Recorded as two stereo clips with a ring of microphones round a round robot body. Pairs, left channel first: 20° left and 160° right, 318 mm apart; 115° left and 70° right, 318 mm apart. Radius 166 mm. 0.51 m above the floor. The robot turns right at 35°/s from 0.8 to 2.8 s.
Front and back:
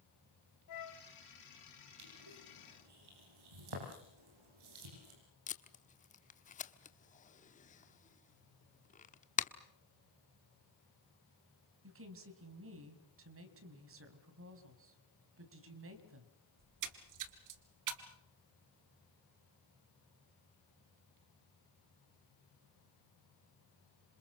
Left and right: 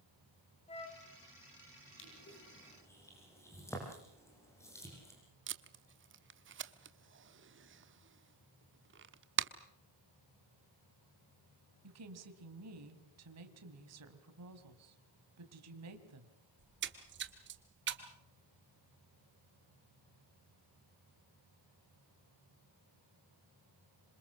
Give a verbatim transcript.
You came seeking me to make to me certain proposals, but did you make them?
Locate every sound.
0.7 s a flute: 40° left, 2.5 m; by 1.1 s 50° left, 2.5 m
2.0 s crushing: 165° left, 9 m; by 5.2 s 165° right, 9 m
5.5 s tape being pulled: 35° right, 1.3 m
11.8 s a woman speaking: 110° right, 3.5 m
16.6 s a splash: 125° right, 2 m